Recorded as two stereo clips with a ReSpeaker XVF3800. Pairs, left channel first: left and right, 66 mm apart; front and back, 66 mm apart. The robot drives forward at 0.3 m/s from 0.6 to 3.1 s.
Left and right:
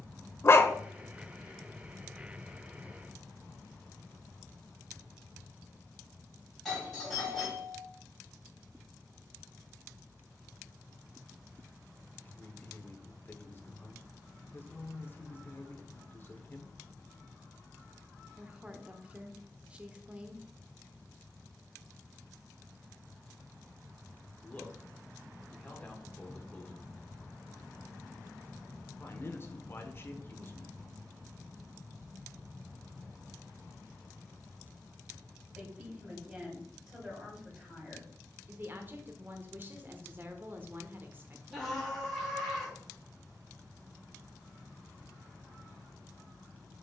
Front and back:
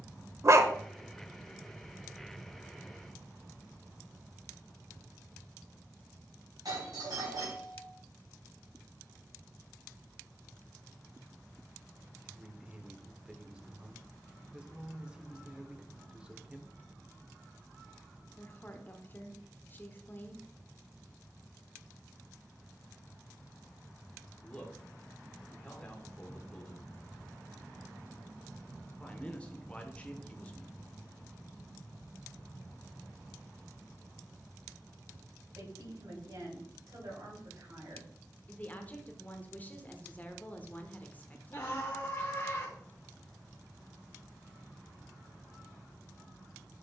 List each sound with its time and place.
0.4 s a dog barking: 140° left, 0.6 m
6.7 s a doorbell: 175° left, 3.5 m
12.2 s a man speaking: 115° left, 0.8 m
18.4 s a woman speaking: 30° right, 0.8 m
24.4 s a man speaking: 45° left, 1.2 m
29.0 s a man speaking: 60° left, 0.9 m
35.5 s a woman speaking: 170° right, 3 m
38.5 s a woman speaking: 50° right, 0.9 m
41.5 s a scream: 5° left, 1.3 m